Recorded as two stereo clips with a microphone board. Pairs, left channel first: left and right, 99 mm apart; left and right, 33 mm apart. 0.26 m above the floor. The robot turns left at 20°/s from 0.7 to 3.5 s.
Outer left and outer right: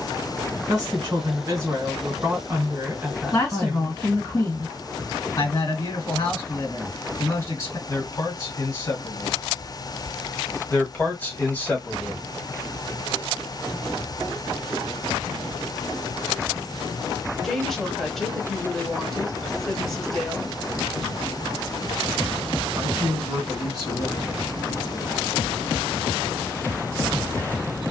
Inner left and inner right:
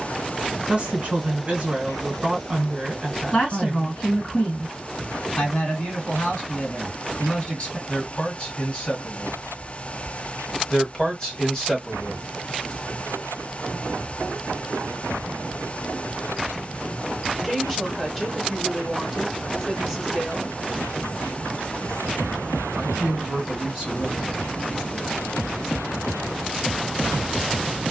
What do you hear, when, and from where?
0.7 s a woman speaking: 110° right, 1.7 m; by 4.0 s 165° right, 1.7 m
3.3 s a woman speaking: 35° left (ahead or behind), 2 m; by 4.7 s 40° left (ahead or behind), 2 m
5.3 s a man speaking: 35° left (ahead or behind), 2 m
7.9 s a man speaking: 35° left (ahead or behind), 1.9 m
10.7 s a man speaking: 20° left (ahead or behind), 1.1 m
17.4 s a woman speaking: centre (ahead or behind), 1.0 m
22.8 s a man speaking: 10° right (ahead or behind), 1.8 m